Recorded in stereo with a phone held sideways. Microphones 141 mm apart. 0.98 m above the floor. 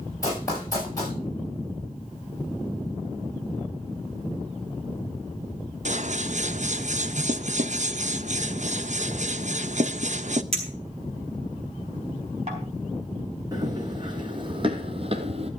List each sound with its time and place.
0.2 s running footsteps: 25° left (ahead or behind), 7 m
5.8 s scissors: 60° right (ahead or behind), 0.6 m
10.5 s a clink: 45° right (ahead or behind), 4.5 m
13.5 s running footsteps: 30° right (ahead or behind), 3 m; by 15.5 s 45° right (ahead or behind), 1.3 m